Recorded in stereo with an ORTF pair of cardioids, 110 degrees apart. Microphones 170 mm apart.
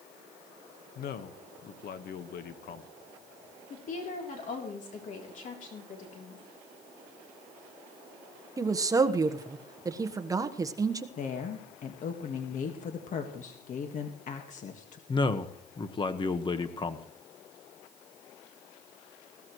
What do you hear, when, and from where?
0.9 s a man speaking: 65° left, 1.5 m
3.7 s a woman speaking: 50° left, 3.5 m
8.6 s a woman speaking: 20° right, 1.3 m
11.2 s a woman speaking: 50° left, 1.7 m
15.1 s a man speaking: 30° left, 1.5 m